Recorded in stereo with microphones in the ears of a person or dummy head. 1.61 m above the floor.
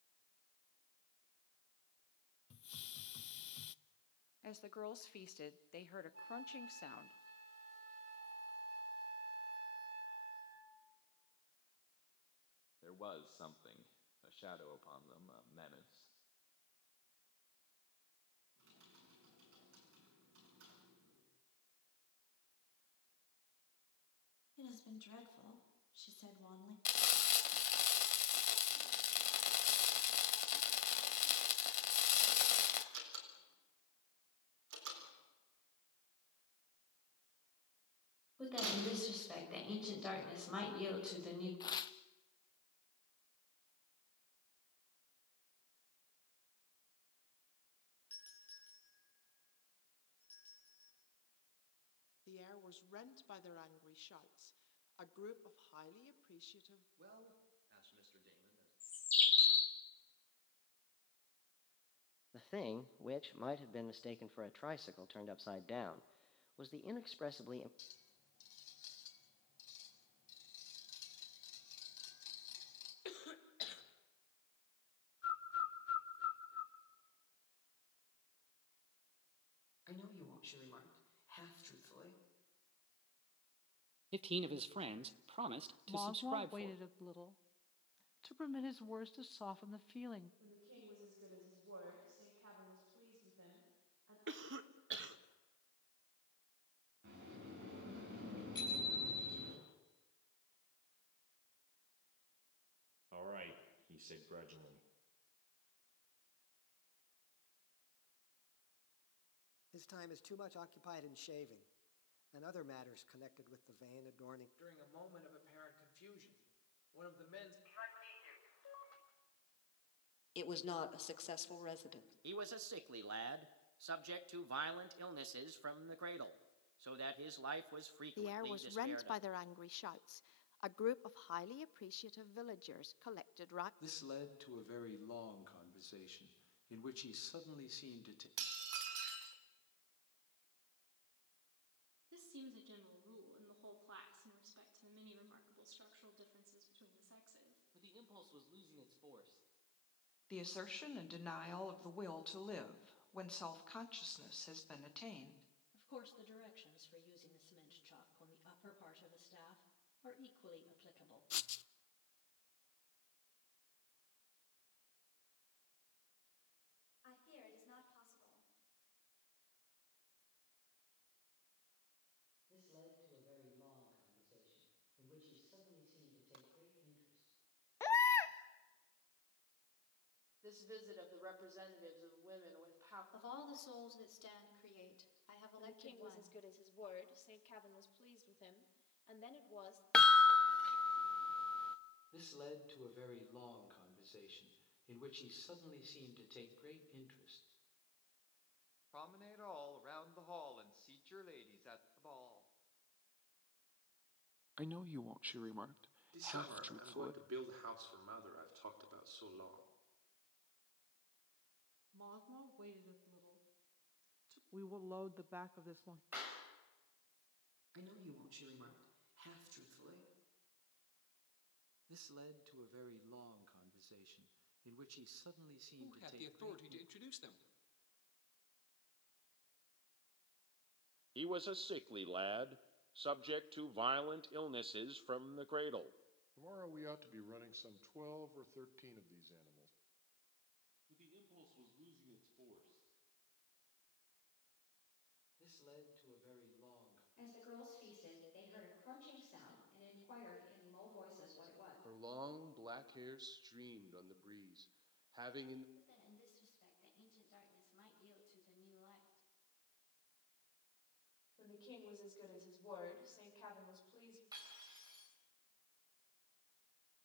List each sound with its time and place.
2.5 s a hiss: 35° left (ahead or behind), 0.5 m
4.4 s a woman speaking: 50° left (ahead or behind), 1.0 m
6.1 s a flute: 75° right (ahead or behind), 3.5 m
12.8 s a man speaking: 30° left (ahead or behind), 1.0 m
18.6 s typing on a keyboard: 60° right (ahead or behind), 6.5 m
24.6 s a woman speaking: 85° left, 3.5 m
26.9 s frying: 40° left (ahead or behind), 2 m
32.9 s a door slam: 70° right (ahead or behind), 4 m
38.4 s a woman speaking: centre (ahead or behind), 6 m
41.6 s tearing paper: 25° left (ahead or behind), 0.7 m
48.1 s a doorbell: 15° left (ahead or behind), 4 m
52.3 s a woman speaking: 65° left (ahead or behind), 1.5 m
57.0 s a man speaking: 50° right (ahead or behind), 3.5 m
58.8 s a bird: 10° left (ahead or behind), 2 m
62.3 s a man speaking: 5° left (ahead or behind), 0.5 m
67.8 s a clink: 70° left (ahead or behind), 5.5 m
73.0 s a cough: 70° left (ahead or behind), 2.5 m
75.2 s a bird: 70° left (ahead or behind), 5 m
79.9 s a man speaking: 20° left (ahead or behind), 5.5 m
84.1 s a man speaking: 30° right (ahead or behind), 1.0 m
85.9 s a woman speaking: 5° left (ahead or behind), 0.7 m
90.4 s a woman speaking: 65° right (ahead or behind), 6.5 m
94.3 s a cough: 65° right (ahead or behind), 1.8 m
97.0 s a sliding door: 50° right (ahead or behind), 5 m
98.5 s a bicycle bell: 25° left (ahead or behind), 9.5 m
103.1 s a man speaking: 40° right (ahead or behind), 1.9 m
109.7 s a man speaking: 80° left, 1.0 m
114.6 s a woman speaking: 85° left, 5 m
117.7 s a man speaking: 80° left, 6.5 m
120.3 s a woman speaking: 30° left (ahead or behind), 2.0 m
122.2 s a man speaking: 80° right, 1.1 m
128.2 s a woman speaking: 65° left (ahead or behind), 0.6 m
133.8 s a man speaking: 75° left (ahead or behind), 2.5 m
138.4 s dishes clattering: 65° right (ahead or behind), 1.6 m
142.1 s a woman speaking: 65° right (ahead or behind), 3.5 m
147.7 s a man speaking: 20° right (ahead or behind), 2.5 m
150.3 s a woman speaking: 10° left (ahead or behind), 2 m
155.7 s a woman speaking: 50° left (ahead or behind), 3 m
161.3 s writing: 40° left (ahead or behind), 0.5 m
167.0 s a woman speaking: 50° left (ahead or behind), 8.5 m
172.5 s a man speaking: 5° right (ahead or behind), 8 m
176.3 s chopping: 65° right (ahead or behind), 3 m
177.8 s a baby crying: 15° left (ahead or behind), 0.8 m
180.4 s a woman speaking: 15° right (ahead or behind), 4 m
183.1 s a woman speaking: 85° left, 4 m
185.6 s a woman speaking: 35° left (ahead or behind), 3.5 m
189.9 s a chime: 10° left (ahead or behind), 0.6 m
192.1 s a man speaking: 10° left (ahead or behind), 4.5 m
198.9 s a woman speaking: 10° left (ahead or behind), 1.8 m
204.6 s a man speaking: 5° right (ahead or behind), 0.5 m
206.1 s a man speaking: 75° right (ahead or behind), 3 m
211.9 s a woman speaking: 85° right, 3 m
214.5 s a woman speaking: 10° right (ahead or behind), 0.5 m
216.1 s a clap: 10° right (ahead or behind), 6.5 m
217.7 s a man speaking: 70° right (ahead or behind), 3.5 m
221.9 s a man speaking: 80° right, 1.3 m
225.8 s a man speaking: 70° left (ahead or behind), 1.9 m
231.2 s a man speaking: 25° right (ahead or behind), 0.7 m
236.4 s a man speaking: 15° right (ahead or behind), 1.6 m
240.9 s a man speaking: 35° right (ahead or behind), 3 m
245.4 s a man speaking: 15° left (ahead or behind), 6 m
247.2 s a woman speaking: 45° left (ahead or behind), 7 m
251.8 s a man speaking: 25° right (ahead or behind), 1.5 m
255.8 s a woman speaking: 50° left (ahead or behind), 9.5 m
261.4 s a woman speaking: 25° left (ahead or behind), 8 m
264.3 s cutlery clinking: 20° right (ahead or behind), 5 m